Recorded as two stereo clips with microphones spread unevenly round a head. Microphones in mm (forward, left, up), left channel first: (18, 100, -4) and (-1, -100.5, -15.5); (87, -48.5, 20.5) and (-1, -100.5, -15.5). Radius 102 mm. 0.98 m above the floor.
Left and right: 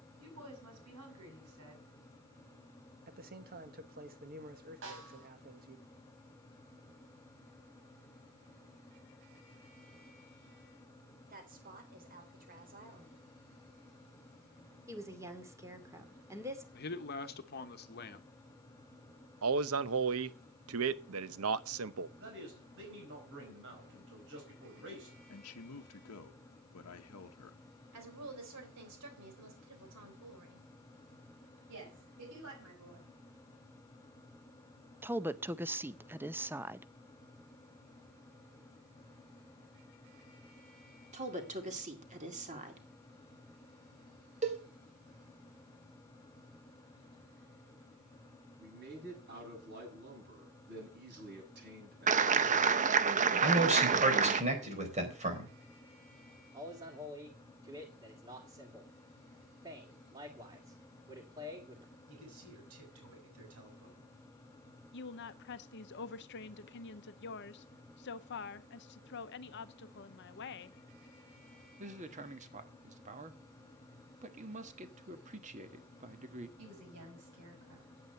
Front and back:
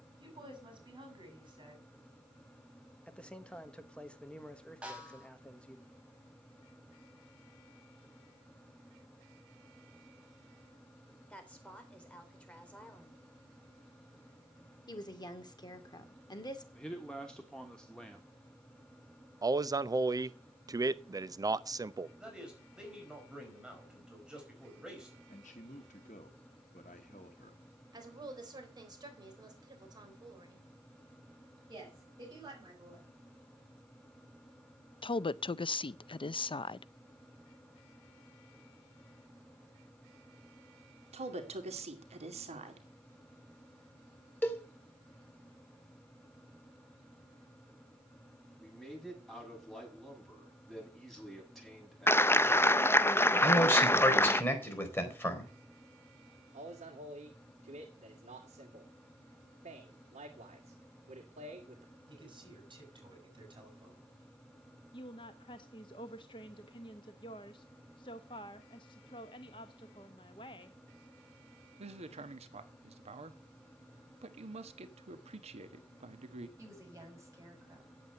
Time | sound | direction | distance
0.2 | a woman speaking | 105° right | 6.5 m
3.1 | a man speaking | 60° right | 1.3 m
4.8 | a snare drum | 70° right | 4.5 m
11.3 | a woman speaking | 50° right | 4 m
14.9 | a woman speaking | 20° right | 2.5 m
16.8 | a man speaking | 125° left | 1.1 m
19.4 | a man speaking | 105° right | 0.7 m
22.2 | a man speaking | 65° right | 4.5 m
25.3 | a man speaking | 70° left | 0.8 m
27.9 | a woman speaking | 100° right | 4 m
31.7 | a woman speaking | 100° right | 6 m
35.0 | a woman speaking | 15° right | 0.5 m
41.1 | a woman speaking | 150° right | 2 m
44.4 | a cowbell | 40° right | 2.0 m
48.6 | a man speaking | 60° right | 8 m
52.1 | a clap | 45° right | 0.7 m
53.4 | a man speaking | 40° right | 4.5 m
56.5 | a man speaking | 165° right | 2 m
62.1 | a man speaking | 110° right | 6 m
64.9 | a woman speaking | 95° left | 0.7 m
71.8 | a man speaking | 150° right | 1.2 m
76.6 | a woman speaking | 90° right | 7 m